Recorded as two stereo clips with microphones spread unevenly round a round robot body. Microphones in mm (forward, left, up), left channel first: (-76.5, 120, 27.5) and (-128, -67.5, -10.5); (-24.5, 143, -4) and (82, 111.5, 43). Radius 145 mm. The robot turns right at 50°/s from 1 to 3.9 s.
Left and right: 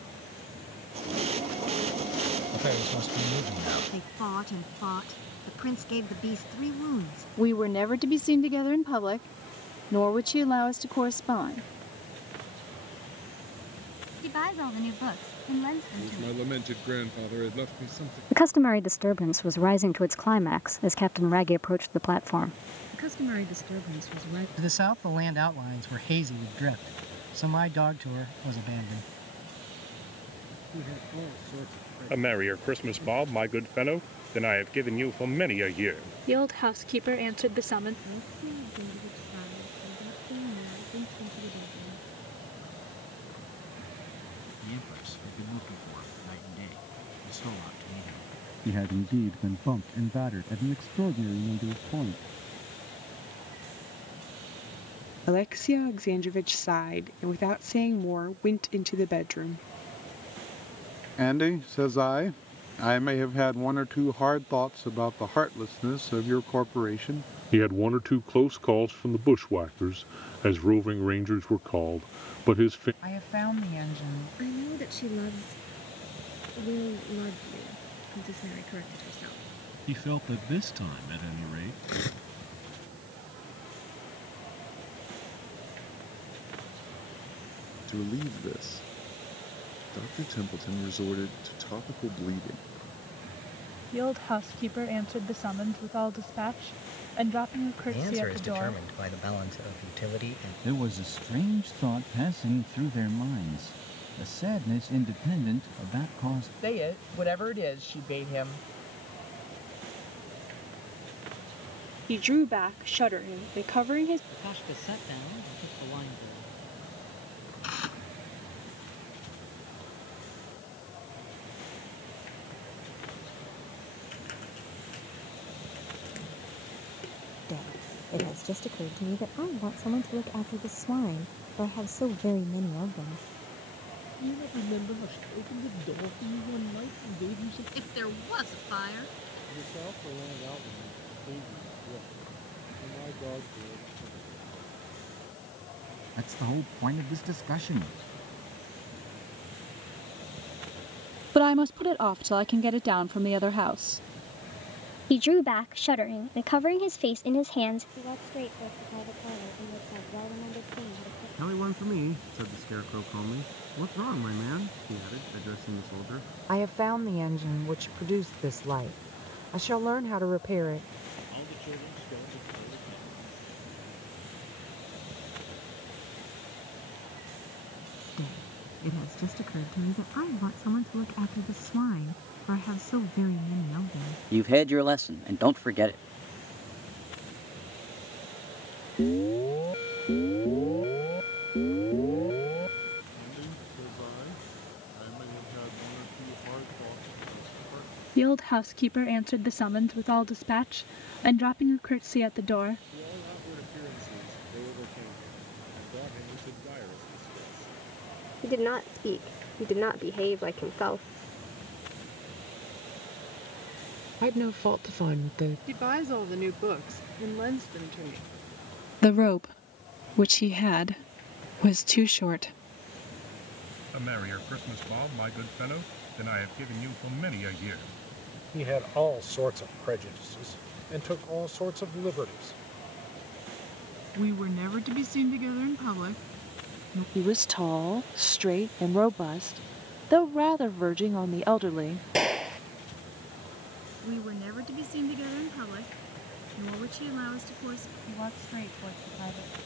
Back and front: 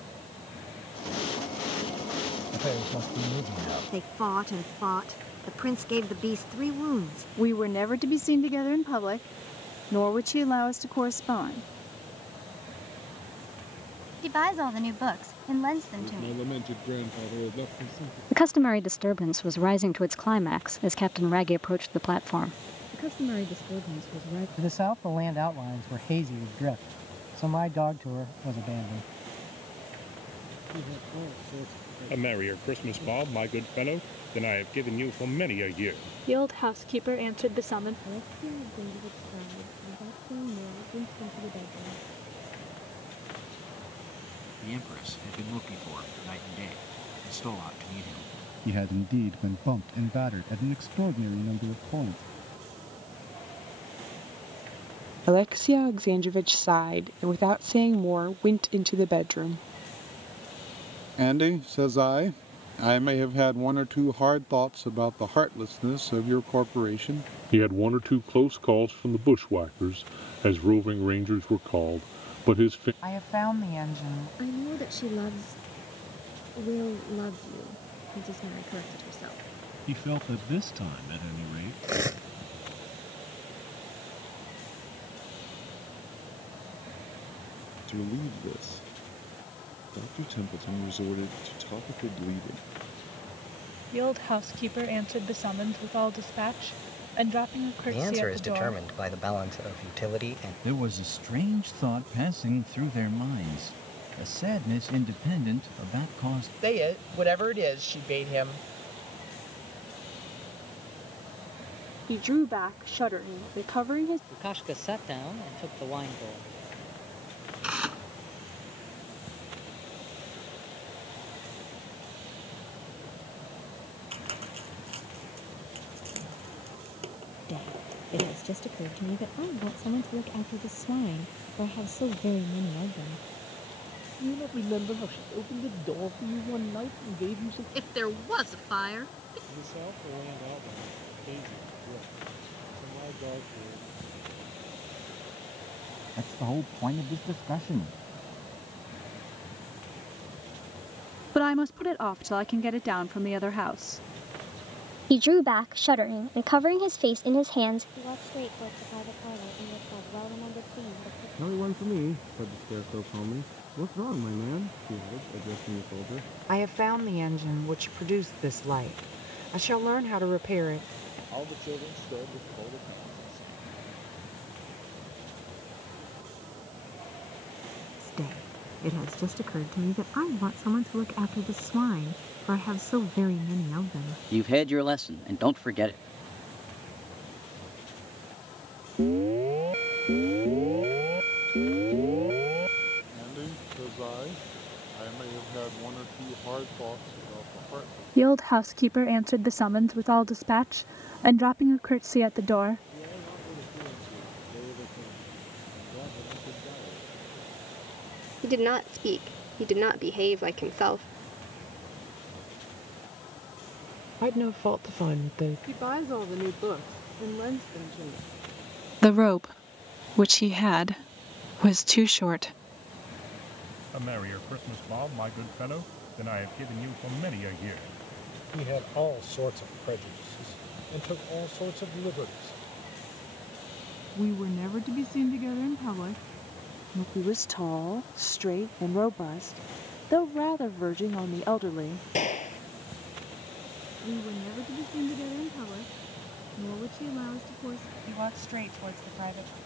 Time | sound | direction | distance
2.5 | a man speaking | 130° right | ?
3.9 | a woman speaking | 55° left | ?
7.4 | a woman speaking | 145° left | ?
14.2 | a woman speaking | 50° left | ?
15.9 | a man speaking | 135° right | ?
18.3 | a woman speaking | 165° left | ?
22.9 | a woman speaking | 110° right | ?
24.6 | a man speaking | 100° right | ?
30.7 | a man speaking | 50° right | ?
32.1 | a man speaking | 170° left | ?
36.3 | a woman speaking | 75° right | ?
38.0 | a woman speaking | 70° right | ?
44.6 | a man speaking | 75° left | ?
48.6 | a man speaking | 25° right | ?
55.3 | a woman speaking | 40° left | ?
61.2 | a man speaking | 25° right | ?
67.5 | a man speaking | 40° right | ?
73.0 | a woman speaking | 100° left | ?
74.4 | a woman speaking | 110° left | ?
79.9 | a man speaking | 60° right | ?
81.8 | cutlery clinking | 45° left | ?
87.9 | a man speaking | 145° left | ?
93.9 | a woman speaking | 20° right | ?
97.9 | a man speaking | 85° left | ?
100.6 | a man speaking | 30° right | ?
106.6 | a woman speaking | straight ahead | ?
112.1 | a woman speaking | 95° right | ?
114.3 | a man speaking | 65° left | ?
117.6 | tearing paper | 60° left | ?
124.1 | a squeak | 10° left | ?
127.5 | a woman speaking | 150° left | ?
134.2 | a man speaking | 90° left | ?
137.8 | a woman speaking | 65° left | ?
139.5 | a man speaking | 15° right | ?
146.2 | a man speaking | 110° right | ?
151.3 | a woman speaking | 135° right | ?
155.1 | a woman speaking | 40° left | ?
158.0 | a woman speaking | 130° left | ?
161.4 | a man speaking | 90° right | ?
166.5 | a woman speaking | 35° right | ?
171.3 | a man speaking | 40° left | ?
178.0 | a woman speaking | 55° left | ?
184.3 | a man speaking | 145° right | ?
189.0 | an alarm | straight ahead | ?
193.1 | a man speaking | 75° left | ?
198.2 | a woman speaking | 65° left | ?
202.9 | a man speaking | 130° right | ?
208.4 | a woman speaking | 10° right | ?
214.2 | a woman speaking | 70° right | ?
215.7 | a woman speaking | 90° right | ?
219.0 | a woman speaking | 105° left | ?
223.9 | a man speaking | 65° right | ?
228.5 | a man speaking | 170° left | ?
234.2 | a woman speaking | 115° right | ?
237.2 | a woman speaking | 175° right | ?
242.2 | a gunshot | 165° left | ?
244.0 | a woman speaking | 110° right | ?
248.1 | a woman speaking | straight ahead | ?